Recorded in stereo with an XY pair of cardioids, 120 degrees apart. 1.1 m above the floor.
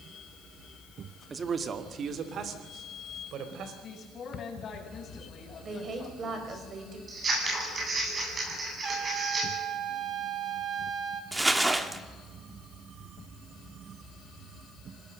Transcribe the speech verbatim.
As a result, he is a pessimist. But a pessimist. These four men died instantly. They hate black as they do.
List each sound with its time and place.
1.3 s a man speaking: 30° right, 1.7 m; by 3.7 s 70° right, 4.5 m
3.8 s a woman speaking: 40° left, 8 m
5.7 s a woman speaking: 40° right, 6 m
7.1 s scissors: 40° right, 10 m
8.8 s a trumpet: 45° right, 2.5 m
11.3 s crumpling: 15° right, 1.7 m